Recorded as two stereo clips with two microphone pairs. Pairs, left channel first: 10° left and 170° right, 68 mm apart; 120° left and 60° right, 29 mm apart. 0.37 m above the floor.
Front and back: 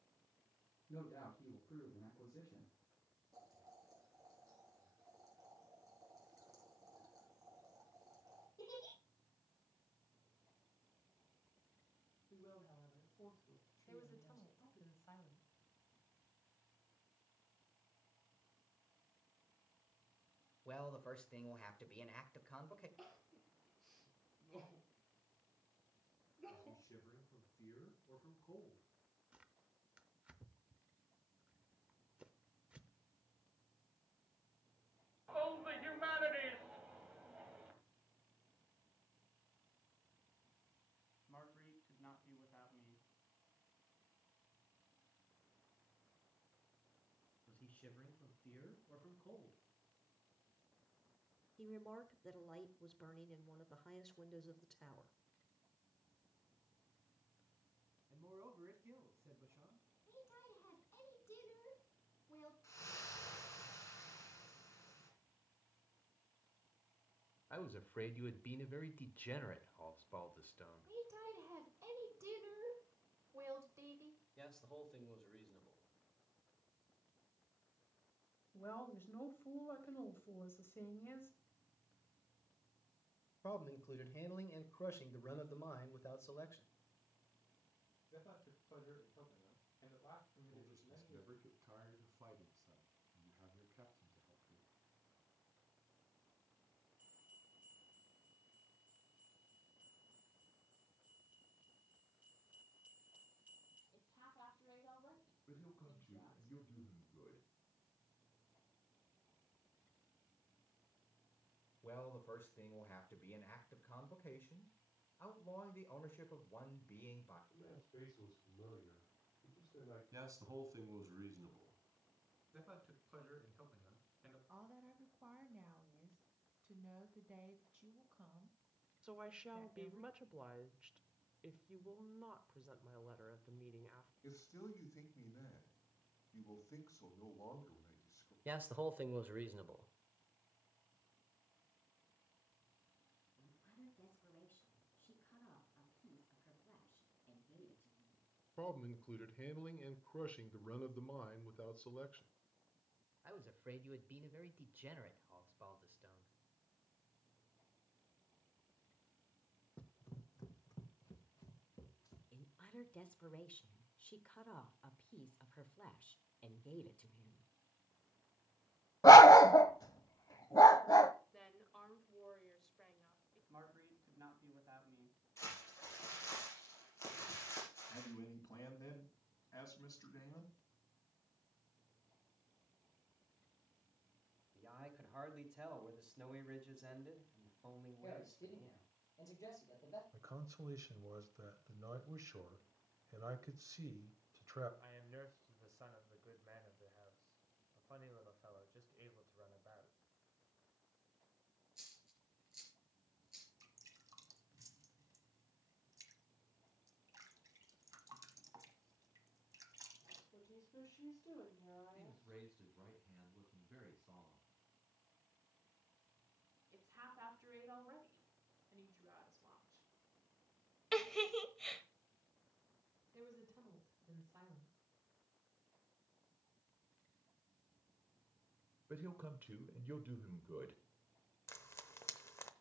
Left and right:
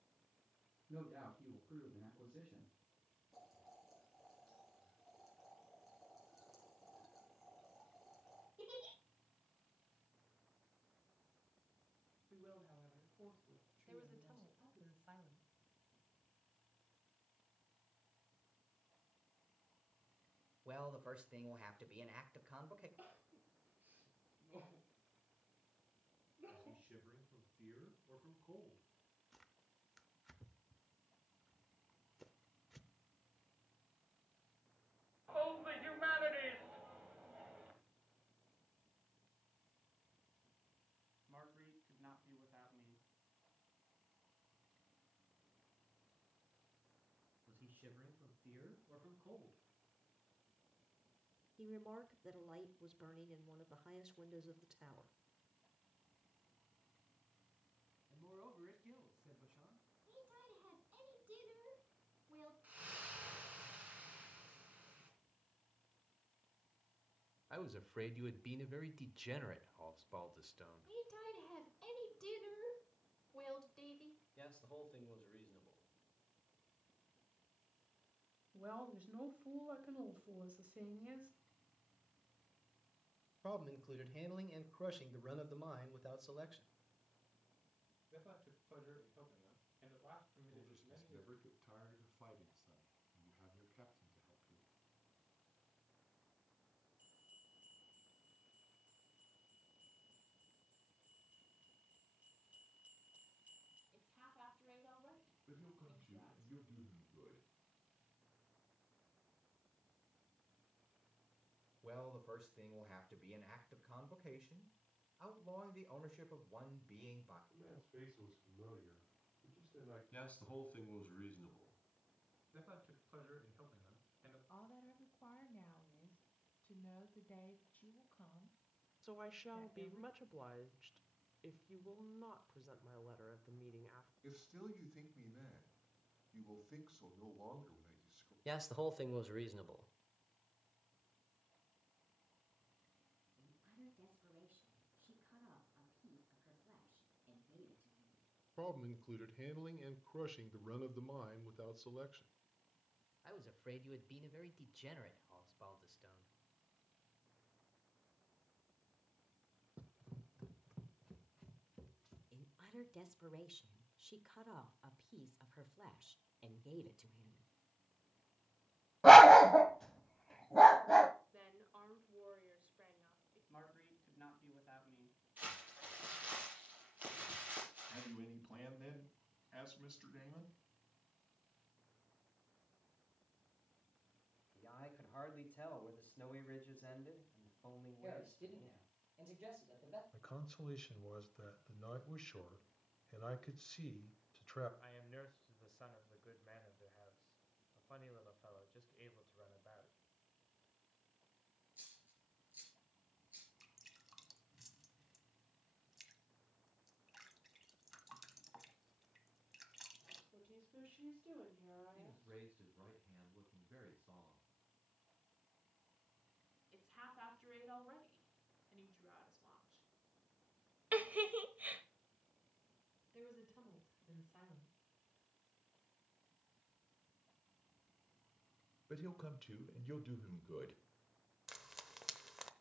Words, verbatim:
No doubt he will prove an acquisition. We will, however, forthwith. There was a tumult in the silence. Well, the first thing will have to be an act of convocation. No. No. Is he shivering from fear or from cold? Oh, the humanities! Marguerite could not be without me. Was he shivering from fear or from cold? He remarked that a light was burning in one of the highest windows of the tower. And moreover, it gills, said Bashan. Ain't I to have any dinner? Well... I was afraid you had been a very degenerate, Osbaldistone. Ain't I to have any dinner? Wailed Davy. Yes, the whole thing was reasonable. Well, there's no fool like an old fool, as the saying is. Problem included handling and crushing the run of the mine without selection. Vethot took pleasure in helping us, and at last permitted us many... never get tired of fighting, son, and you have your captain to help you. It's half after eight already. But he'll come to, and you'll do him good. Well, the first thing will have to be an act of convocation, outlawing the ownership of one being by... The man's face was familiar. He just didn't like... Yes, the whole thing was reasonable. Vethot took pleasure in helping us, and... All that I require now is to know the day that you will come. So I shall be every... much obliged if you will not present my letter at the meeting after. If still you think me mad, you will think so no longer when I discover... Yes, the whole thing was reasonable. She cut off a piece of her flesh and gave it to him. Problem included handling and crushing the run of the mine without selection. I was afraid you had been a very degenerate, Osbaldistone. In utter desperation, she cut off a piece of her flesh and gave it to him. Then armed warriors sprang up. Marguerite could not be without me. Have you any plan, then? Asked Mister Damon. The eye could hardly tell where the snowy ridges ended and the foaming waves began, and suggested that the vet... My consolation was that the night was short, and I could see to trap... I am nurse to the son of the good man of the house, a funny little fellow just able to run about. What do you suppose she's doing here, I asked? He raised his right hand, looking very solemn. It's half after eight already, and he drew out his watch. There was a tumult in the silence. But he'll come to, and you'll do him good.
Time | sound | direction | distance
0.9 | a man speaking | 30° right | 6.5 m
3.3 | boiling | 145° right | 4 m
8.6 | a giggle | 15° right | 6 m
12.3 | a woman speaking | 20° right | 6 m
13.9 | a woman speaking | 20° right | 2 m
20.6 | a man speaking | 55° right | 1.3 m
23.0 | crying | 80° right | 3.5 m
26.5 | a man speaking | 20° right | 4.5 m
29.3 | tearing paper | 145° right | 0.6 m
35.3 | a shout | 95° right | 2.5 m
41.3 | a man speaking | 55° right | 3 m
47.5 | a man speaking | 60° right | 3.5 m
51.6 | a woman speaking | 60° right | 0.9 m
58.1 | a man speaking | 125° right | 2.5 m
60.1 | a woman speaking | 40° right | 4 m
62.6 | a splash | 25° right | 3 m
67.5 | a man speaking | 5° left | 0.9 m
70.9 | a woman speaking | 170° right | 1.6 m
74.4 | a man speaking | 90° left | 1.4 m
78.5 | a woman speaking | 30° right | 2 m
83.4 | a man speaking | 20° left | 1.4 m
88.1 | a man speaking | 15° right | 6 m
90.5 | a man speaking | 135° right | 2.5 m
97.0 | a bell | 105° right | 6 m
103.9 | a woman speaking | 10° left | 8 m
105.5 | a man speaking | 40° right | 3.5 m
111.8 | a man speaking | 5° left | 1.2 m
117.5 | a man speaking | straight ahead | 6.5 m
120.1 | a man speaking | 165° left | 4 m
122.5 | a man speaking | 90° right | 4 m
124.5 | a woman speaking | 140° left | 1.3 m
129.0 | a woman speaking | 120° right | 0.8 m
134.2 | a man speaking | 10° left | 2.5 m
138.4 | a man speaking | 135° right | 0.9 m
143.4 | a woman speaking | 50° right | 4.5 m
148.6 | a man speaking | 5° left | 0.8 m
153.2 | a man speaking | 145° right | 1.1 m
159.8 | running footsteps | 55° right | 0.5 m
162.3 | a woman speaking | 15° right | 0.8 m
169.0 | a dog barking | 40° left | 0.5 m
171.3 | a woman speaking | 75° right | 1.4 m
173.5 | a man speaking | straight behind | 3 m
175.4 | crumpling | 35° right | 6.5 m
177.9 | a man speaking | straight ahead | 3 m
184.6 | a man speaking | 130° left | 1.6 m
188.0 | a man speaking | 20° right | 7 m
190.1 | a man speaking | 165° right | 1.3 m
194.8 | a man speaking | 160° right | 1.2 m
201.8 | a dropped coin | 90° right | 4 m
203.6 | dripping | 140° right | 1.0 m
210.3 | a woman speaking | 20° right | 9.5 m
211.9 | a man speaking | 100° right | 4.5 m
216.7 | a woman speaking | 135° right | 5.5 m
220.9 | a giggle | 70° right | 0.7 m
223.1 | a woman speaking | 130° right | 7 m
228.9 | a man speaking | 155° right | 1.3 m
231.5 | frying | 15° left | 0.7 m